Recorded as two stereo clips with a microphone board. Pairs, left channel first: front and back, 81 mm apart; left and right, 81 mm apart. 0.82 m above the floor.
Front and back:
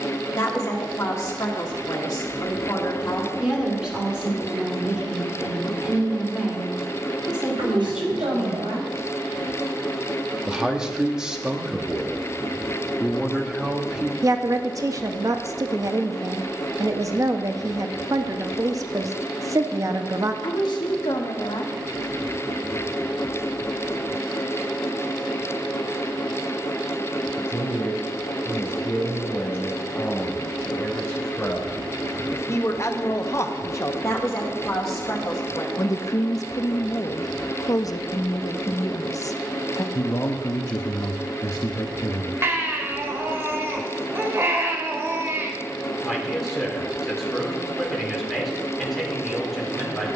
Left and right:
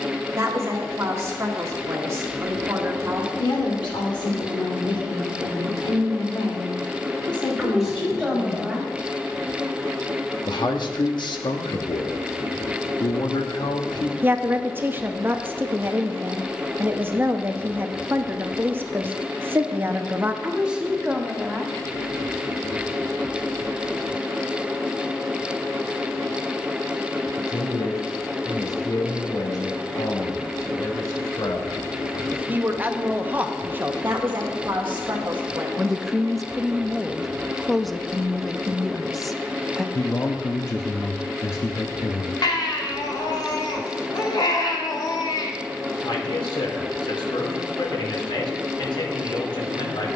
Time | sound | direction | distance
0.4 | a woman speaking | 55° right | 1.6 m
3.4 | a woman speaking | 100° left | 3 m
7.6 | a woman speaking | straight behind | 4 m
10.5 | a man speaking | 95° left | 1.1 m
14.2 | a woman speaking | 150° right | 0.8 m
20.4 | a woman speaking | 10° right | 1.6 m
27.4 | a man speaking | 60° left | 3 m
32.3 | a man speaking | 35° right | 1.0 m
34.0 | a woman speaking | 40° right | 1.3 m
35.8 | a woman speaking | straight ahead | 0.6 m
40.0 | a man speaking | 40° left | 0.7 m
42.4 | a baby crying | 120° left | 1.6 m
46.0 | a man speaking | 90° left | 2.5 m